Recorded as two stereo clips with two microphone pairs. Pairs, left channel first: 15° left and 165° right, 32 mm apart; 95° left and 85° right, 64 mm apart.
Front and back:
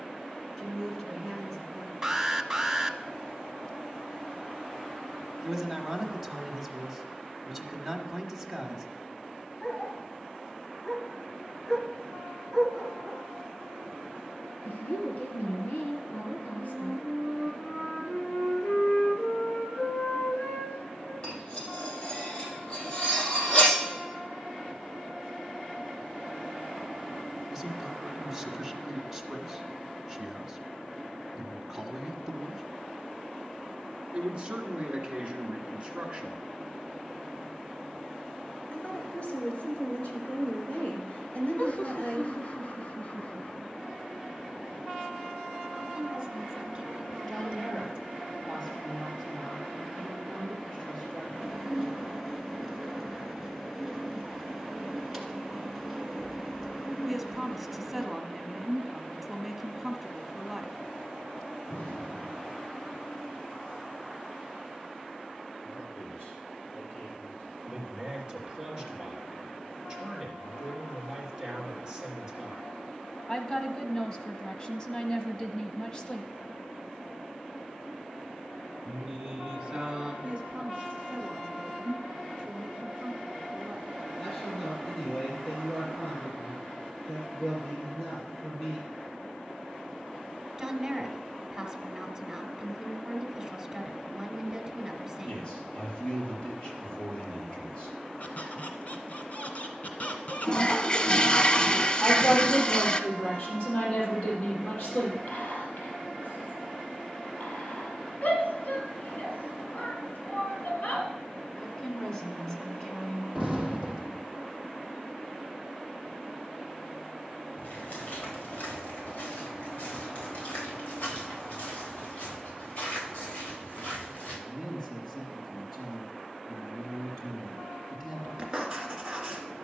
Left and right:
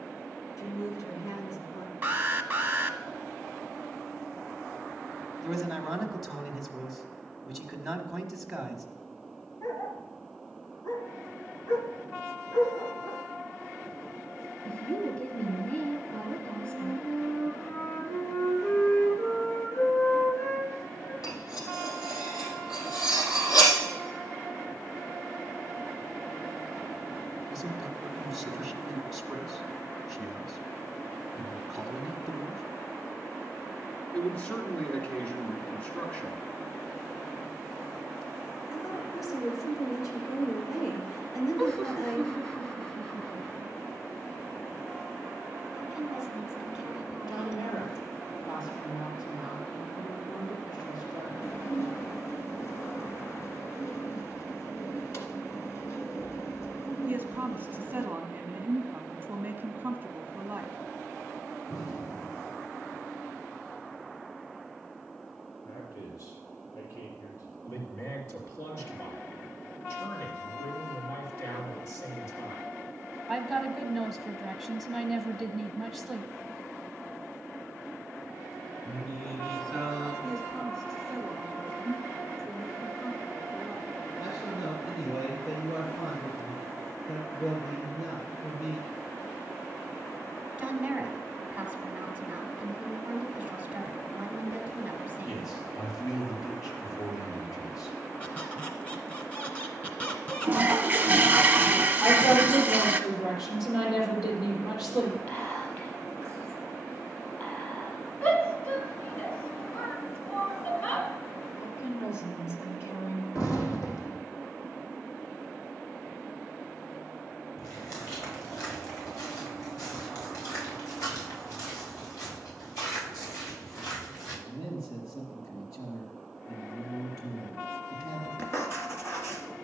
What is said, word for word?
You moved your hands accordingly. There was an ironical tone in his voice, which he could not quite disguise. If you would give me your name, I would ask you. Isn't that writing sufficiently express? She asked. And calling it the worst? It would certainly occasion reconstruction. I thought at first I would simply let you go your way, and then I thought I... He was an exception. John Merritt, possibly not to now, and he wanted to construct a fusion. He has promised to settle on him an income which will make him comfortable for life. Marcus had catered McMahon to plunged body, turning and bringing the knife down at the same time. I've got a good nose for directions, and I never did need much sleep. He has promised to settle on him an income which will make him comfortable for life. That's enough anyway, that you are fond of me. That will be enough for me. John Merritt passed for Mountainout, and the uniformed official strutted from one window to another, saying, "Yes, I feel the ditch before the entrance." I've got a good nose for directions, and I never did need much sleep. Pumpkin resonance and carrying. The men said something to each other in a low tone. The cabin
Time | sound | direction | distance
0.6 | a woman speaking | 100° left | 2.5 m
2.0 | an alarm | 115° right | 0.7 m
5.4 | a man speaking | 170° right | 1.2 m
9.6 | a dog barking | 100° left | 1.3 m
14.7 | a woman speaking | 30° left | 2.5 m
16.5 | a flute | 45° left | 3.5 m
21.2 | cutlery clinking | 80° left | 4.5 m
27.5 | a man speaking | 170° right | 1.0 m
34.1 | a man speaking | 155° left | 1.7 m
38.7 | a woman speaking | 70° left | 3 m
41.6 | laughter | 20° left | 1.2 m
45.7 | a woman speaking | 155° right | 1.6 m
47.3 | a woman speaking | 105° left | 4 m
51.4 | dishes clattering | 120° left | 1.4 m
57.1 | a woman speaking | 90° right | 1.1 m
61.7 | an explosion | 65° left | 5 m
65.7 | a man speaking | 75° left | 3.5 m
67.6 | a man speaking | 135° left | 3 m
73.3 | a woman speaking | 10° left | 1.1 m
78.9 | singing | 175° left | 2 m
80.2 | a woman speaking | 175° left | 1.5 m
84.2 | a man speaking | 70° left | 4 m
90.6 | a woman speaking | 135° right | 1.6 m
95.2 | a man speaking | 80° left | 4.5 m
98.2 | a squeak | 40° left | 1.3 m
100.4 | a toilet flushing | 30° right | 0.6 m
102.0 | a woman speaking | 80° left | 5.5 m
105.3 | whispering | 55° left | 4.5 m
108.2 | a shout | 45° left | 2.5 m
111.6 | a woman speaking | 90° left | 2.5 m
113.3 | an explosion | 120° left | 3 m
117.6 | footsteps | 60° left | 5 m
124.4 | a man speaking | 110° left | 4 m
128.4 | writing | 135° left | 1.8 m